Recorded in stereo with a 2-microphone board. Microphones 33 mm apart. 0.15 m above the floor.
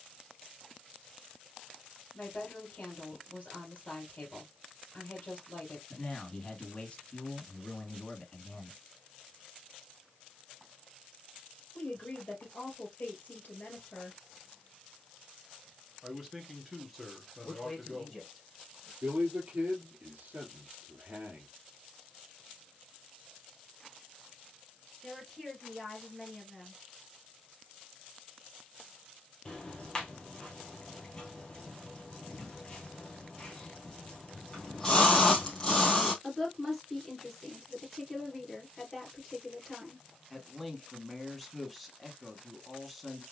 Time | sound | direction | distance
2.1 | a woman speaking | 50° left (ahead or behind) | 3.5 m
5.9 | a man speaking | 30° left (ahead or behind) | 2 m
11.8 | a woman speaking | 50° left (ahead or behind) | 3 m
16.0 | a man speaking | centre (ahead or behind) | 2.5 m
17.4 | a man speaking | 5° left (ahead or behind) | 3.5 m
19.0 | a man speaking | 50° right (ahead or behind) | 1.9 m
25.0 | a woman speaking | 10° left (ahead or behind) | 3 m
29.4 | ticking | 25° left (ahead or behind) | 1.7 m
34.5 | a splash | 15° left (ahead or behind) | 2.5 m
36.2 | a woman speaking | 5° left (ahead or behind) | 3 m
40.3 | a man speaking | 5° right (ahead or behind) | 1.1 m